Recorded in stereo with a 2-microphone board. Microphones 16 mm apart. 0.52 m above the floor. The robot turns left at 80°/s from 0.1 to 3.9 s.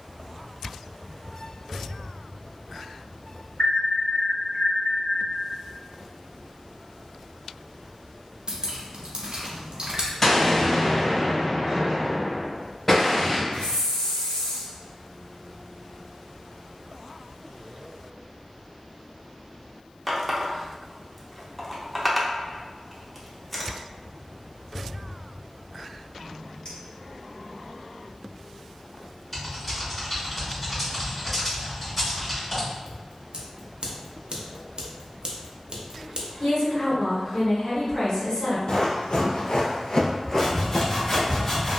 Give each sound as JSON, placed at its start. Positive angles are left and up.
{"t": 3.6, "sound": "an alarm", "side_deg": 40, "distance_m": 1.2}
{"t": 8.5, "sound": "dripping", "side_deg": -60, "distance_m": 0.6}
{"t": 10.2, "sound": "an explosion", "side_deg": 15, "distance_m": 1.6}
{"t": 13.5, "sound": "a hiss", "side_deg": 70, "distance_m": 0.9}
{"t": 20.1, "sound": "a running tap", "side_deg": 10, "distance_m": 0.5}
{"t": 26.6, "sound": "a clink", "side_deg": 75, "distance_m": 1.3}
{"t": 29.3, "sound": "typing on a keyboard", "side_deg": 0, "distance_m": 1.4}
{"t": 32.9, "sound": "scissors", "side_deg": -70, "distance_m": 0.5}
{"t": 36.4, "sound": "a woman speaking", "side_deg": 45, "distance_m": 1.2}
{"t": 38.7, "sound": "running footsteps", "side_deg": 65, "distance_m": 1.1}
{"t": 40.4, "sound": "sawing", "side_deg": 35, "distance_m": 1.0}